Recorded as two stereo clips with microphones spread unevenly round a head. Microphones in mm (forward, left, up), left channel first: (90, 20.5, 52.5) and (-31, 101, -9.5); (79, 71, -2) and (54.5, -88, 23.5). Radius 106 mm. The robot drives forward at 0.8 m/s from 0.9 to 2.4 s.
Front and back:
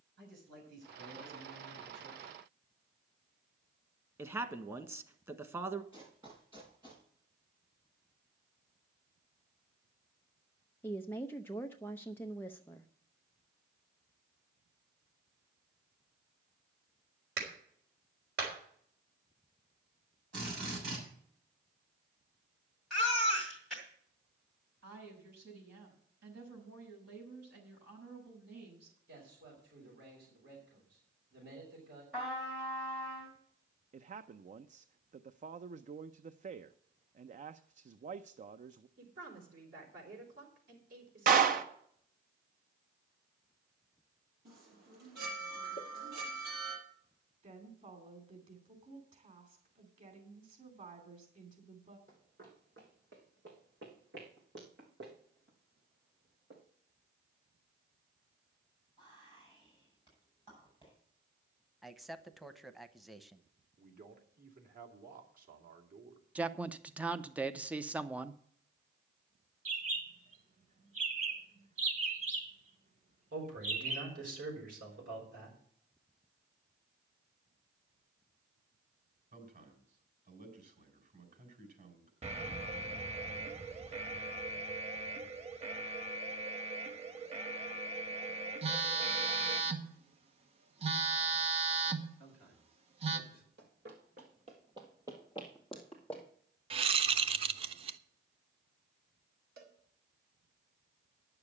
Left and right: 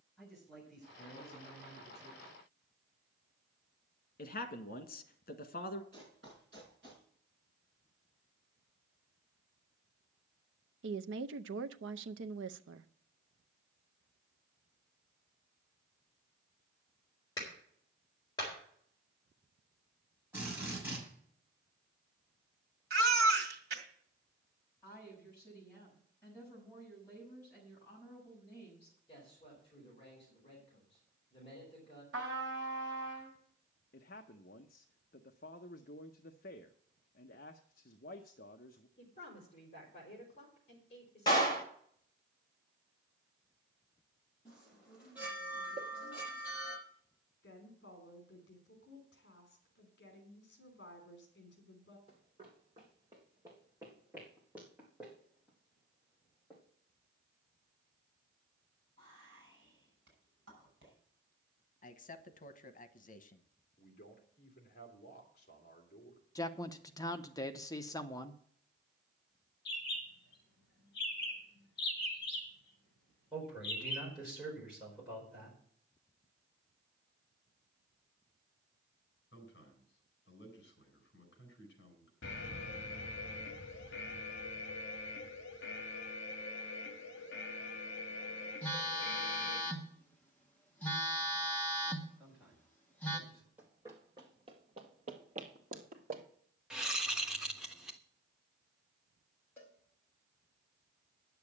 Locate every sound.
0.2 s a man speaking: 170° left, 7 m
4.2 s a man speaking: 90° left, 1.4 m
5.9 s running footsteps: 140° right, 6 m
10.8 s a woman speaking: 120° right, 0.6 m
17.4 s a clap: 155° left, 3.5 m
20.3 s a drill: straight behind, 7.5 m
22.9 s a baby crying: 115° right, 2.0 m
24.8 s a woman speaking: 165° left, 6 m
29.1 s a man speaking: 150° left, 5 m
32.1 s a trumpet: 130° right, 3 m
33.9 s a man speaking: 120° left, 0.6 m
39.0 s a woman speaking: 140° left, 4.5 m
41.3 s a clap: 150° left, 1.5 m
44.5 s a chime: straight behind, 6.5 m
45.8 s a pop: 80° right, 1.3 m
47.4 s a woman speaking: 115° left, 3.5 m
52.1 s running footsteps: 150° right, 2 m; by 56.6 s 175° left, 5 m
59.0 s whispering: 140° right, 6.5 m
61.8 s a man speaking: 70° left, 1.0 m
63.8 s a man speaking: 135° left, 2.5 m
66.3 s a man speaking: 115° left, 0.7 m
69.7 s a bird: 115° left, 4.5 m
73.3 s a man speaking: 175° left, 5 m
79.3 s a man speaking: 120° left, 4 m
82.2 s an alarm: 100° left, 1.3 m
88.6 s a phone buzzing: 155° left, 1.2 m
92.2 s a man speaking: 175° left, 7.5 m
93.6 s running footsteps: 170° right, 1.6 m; by 96.2 s 100° right, 1.9 m
96.7 s a whoosh: 170° left, 0.6 m
99.6 s a cowbell: 165° left, 2 m